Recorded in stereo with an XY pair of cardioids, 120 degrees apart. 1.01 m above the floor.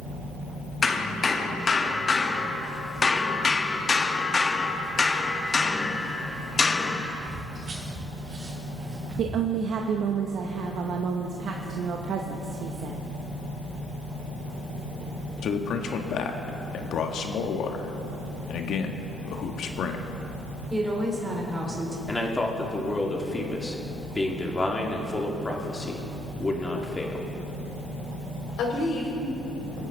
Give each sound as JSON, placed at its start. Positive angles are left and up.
{"t": 0.8, "sound": "hammering", "azimuth_deg": 25, "distance_m": 1.0}
{"t": 7.2, "sound": "footsteps", "azimuth_deg": -45, "distance_m": 5.5}
{"t": 9.2, "sound": "a woman speaking", "azimuth_deg": -60, "distance_m": 0.9}
{"t": 15.4, "sound": "a man speaking", "azimuth_deg": 60, "distance_m": 1.5}
{"t": 20.7, "sound": "a woman speaking", "azimuth_deg": -20, "distance_m": 3.5}
{"t": 22.1, "sound": "a man speaking", "azimuth_deg": 15, "distance_m": 2.5}
{"t": 28.6, "sound": "a woman speaking", "azimuth_deg": 70, "distance_m": 4.0}